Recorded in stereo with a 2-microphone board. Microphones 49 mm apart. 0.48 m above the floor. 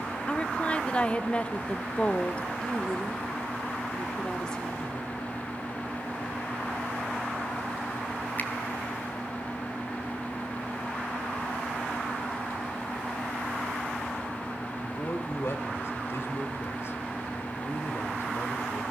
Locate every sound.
0.3 s a woman speaking: 20° left (ahead or behind), 0.8 m
2.6 s a woman speaking: 10° left (ahead or behind), 1.3 m
8.4 s a finger snap: 35° left (ahead or behind), 1.8 m
14.8 s a man speaking: 55° left (ahead or behind), 1.8 m